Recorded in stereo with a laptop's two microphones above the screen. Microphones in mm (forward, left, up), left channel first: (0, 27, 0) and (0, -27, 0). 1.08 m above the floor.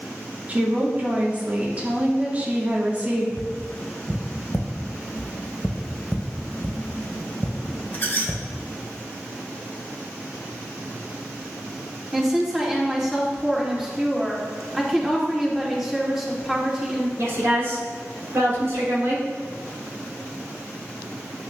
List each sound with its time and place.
0.5 s a woman speaking: 30° right (ahead or behind), 1.2 m
3.4 s tapping: 15° left (ahead or behind), 0.8 m
7.9 s a squeak: 40° left (ahead or behind), 1.3 m
12.1 s a woman speaking: 10° right (ahead or behind), 2.5 m
17.2 s a woman speaking: 60° right (ahead or behind), 3 m